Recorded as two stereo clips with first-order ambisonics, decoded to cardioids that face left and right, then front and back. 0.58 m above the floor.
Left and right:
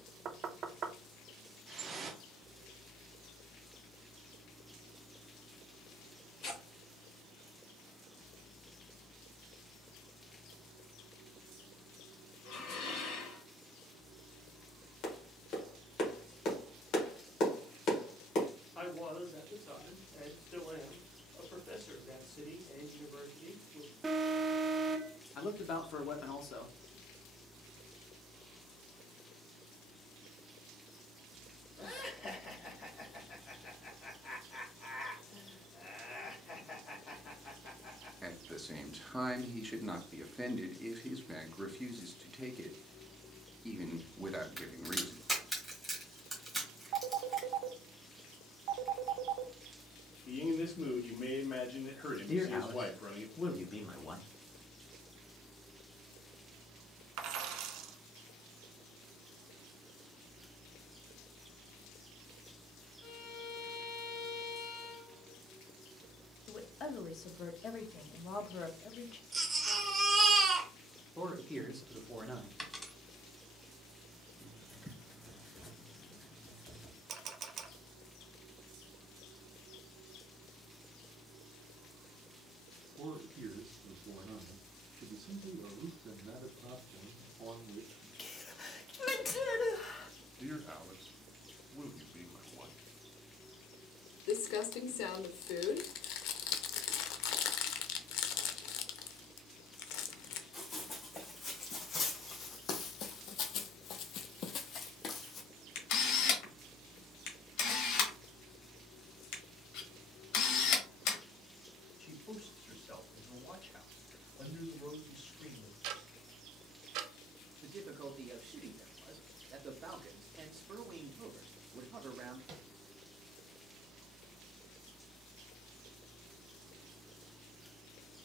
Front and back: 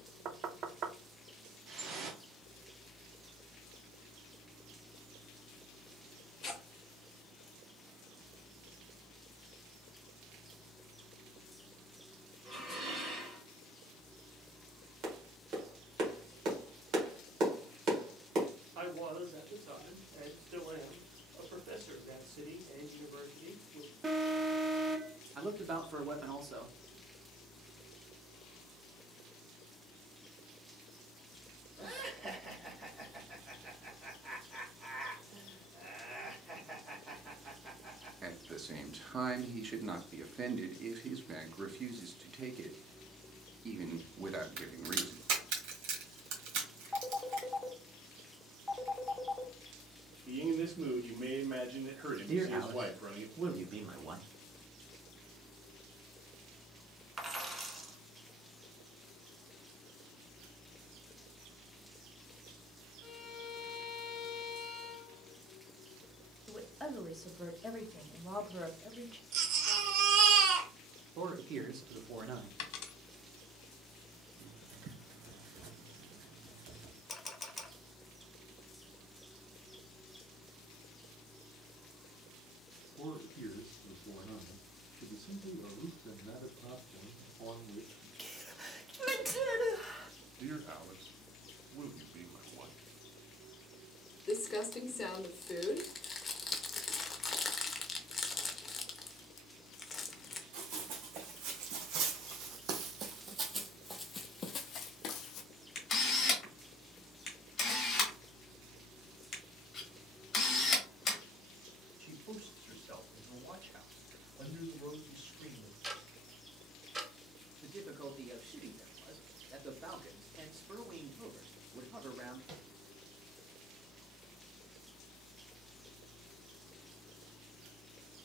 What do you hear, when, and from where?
0.2 s knocking: 140° right, 0.5 m
1.7 s dripping: 145° right, 0.9 m
6.4 s tearing paper: 60° left, 1.9 m
12.4 s dishes clattering: 100° left, 1.6 m
15.0 s a clap: 135° left, 1.7 m
18.8 s a man speaking: 160° left, 1.9 m
24.0 s an alarm: 135° right, 0.6 m
25.4 s a man speaking: 120° left, 0.9 m
31.8 s laughter: 125° left, 1.4 m
38.2 s a man speaking: 175° right, 0.6 m
44.6 s a crack: straight behind, 1.8 m
46.9 s a phone ringing: 90° right, 0.6 m
50.3 s a man speaking: 115° left, 1.0 m
52.3 s a man speaking: 155° left, 0.6 m
57.2 s a dropped coin: 105° right, 0.9 m
63.0 s a violin: 60° left, 1.2 m
66.5 s a woman speaking: 95° left, 0.7 m
69.3 s a baby crying: 170° right, 1.0 m
71.2 s a man speaking: straight behind, 0.8 m
72.6 s a dropped coin: 5° left, 0.9 m
74.4 s writing: 170° left, 1.3 m
77.1 s a camera shutter: 65° right, 0.7 m
83.0 s a man speaking: 145° right, 2 m
88.2 s a sneeze: 115° left, 0.6 m
90.4 s a man speaking: 170° right, 0.6 m
94.3 s crumpling: 75° left, 0.7 m
100.5 s running footsteps: 160° left, 2.0 m; by 105.5 s 30° left, 1.1 m
105.8 s a camera shutter: 70° left, 1.5 m
112.0 s a man speaking: 145° left, 2.5 m
115.8 s ticking: 100° right, 0.7 m
117.6 s a man speaking: 125° right, 0.7 m
122.5 s tapping: 120° right, 1.6 m